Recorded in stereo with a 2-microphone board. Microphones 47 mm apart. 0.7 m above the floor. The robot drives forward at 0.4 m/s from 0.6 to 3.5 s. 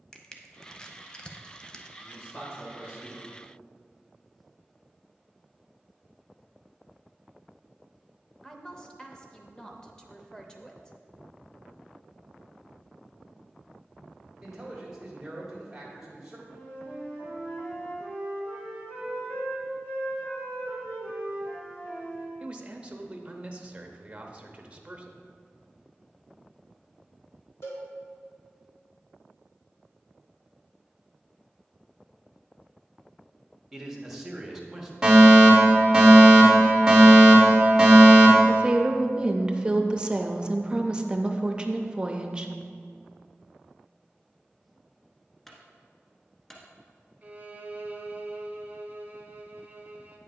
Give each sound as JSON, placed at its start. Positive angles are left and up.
{"t": 0.1, "sound": "crushing", "side_deg": 15, "distance_m": 0.6}
{"t": 2.0, "sound": "a man speaking", "side_deg": 40, "distance_m": 2.0}
{"t": 8.4, "sound": "a woman speaking", "side_deg": 15, "distance_m": 0.7}
{"t": 14.4, "sound": "a man speaking", "side_deg": -10, "distance_m": 2.0}
{"t": 16.5, "sound": "a flute", "side_deg": 45, "distance_m": 2.5}
{"t": 22.4, "sound": "a man speaking", "side_deg": -20, "distance_m": 0.8}
{"t": 27.6, "sound": "a cowbell", "side_deg": 70, "distance_m": 2.5}
{"t": 33.7, "sound": "a man speaking", "side_deg": -5, "distance_m": 1.1}
{"t": 35.0, "sound": "a fire alarm", "side_deg": -10, "distance_m": 1.7}
{"t": 38.5, "sound": "a woman speaking", "side_deg": -20, "distance_m": 0.5}
{"t": 45.5, "sound": "a clunk", "side_deg": 10, "distance_m": 1.4}
{"t": 47.2, "sound": "a violin", "side_deg": -30, "distance_m": 0.8}